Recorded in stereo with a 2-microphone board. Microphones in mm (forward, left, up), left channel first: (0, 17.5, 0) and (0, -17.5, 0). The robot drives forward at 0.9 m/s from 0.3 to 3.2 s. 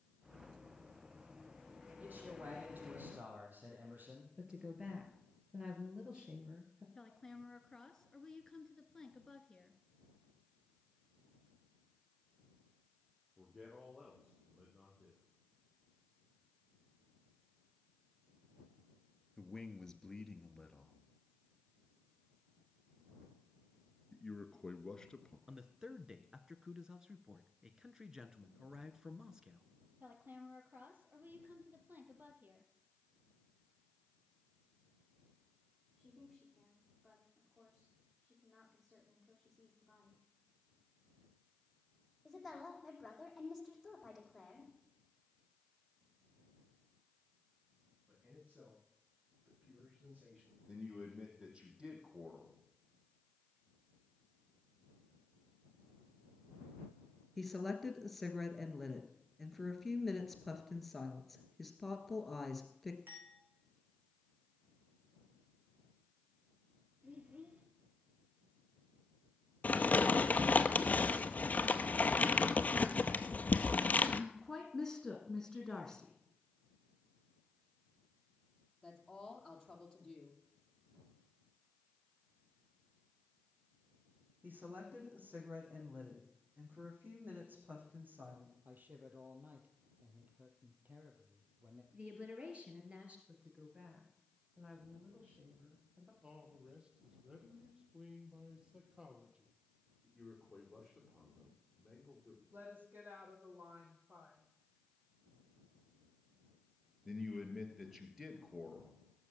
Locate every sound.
2.0 s a man speaking: 60° right (ahead or behind), 5 m; by 4.3 s 65° right (ahead or behind), 4.5 m
4.4 s a woman speaking: 30° right (ahead or behind), 2.5 m
7.0 s a woman speaking: 15° left (ahead or behind), 1.6 m
13.4 s a man speaking: 10° left (ahead or behind), 8.5 m
19.4 s a man speaking: 15° left (ahead or behind), 1.4 m
24.1 s a man speaking: 20° left (ahead or behind), 1.1 m
25.5 s a man speaking: 15° right (ahead or behind), 1.1 m
30.0 s a woman speaking: 65° right (ahead or behind), 2.5 m
36.0 s a woman speaking: 10° right (ahead or behind), 7.5 m
42.2 s a woman speaking: 10° right (ahead or behind), 5 m
48.1 s a man speaking: 30° right (ahead or behind), 9 m
50.7 s a man speaking: 30° right (ahead or behind), 4 m
57.4 s a woman speaking: centre (ahead or behind), 1.5 m
63.1 s a clink: 70° right (ahead or behind), 5 m
67.0 s a child speaking: 45° right (ahead or behind), 2 m
69.6 s crumpling: 55° left (ahead or behind), 0.8 m
74.1 s a woman speaking: 15° left (ahead or behind), 4.5 m
78.8 s a woman speaking: 5° left (ahead or behind), 3 m
84.4 s a woman speaking: 65° right (ahead or behind), 5 m
88.7 s a man speaking: 65° right (ahead or behind), 2.5 m
91.9 s a woman speaking: 35° right (ahead or behind), 2.5 m
93.3 s a woman speaking: 40° right (ahead or behind), 7 m
96.2 s a man speaking: 25° right (ahead or behind), 2.5 m
100.0 s a man speaking: 5° right (ahead or behind), 7 m
102.5 s a woman speaking: 70° right (ahead or behind), 5 m
107.0 s a man speaking: 10° right (ahead or behind), 2.5 m